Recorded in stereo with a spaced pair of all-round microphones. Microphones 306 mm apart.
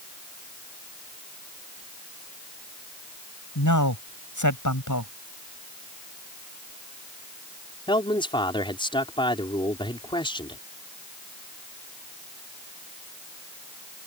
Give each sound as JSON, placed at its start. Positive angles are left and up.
{"t": 3.5, "sound": "a man speaking", "side_deg": 75}
{"t": 7.9, "sound": "a man speaking", "side_deg": 15}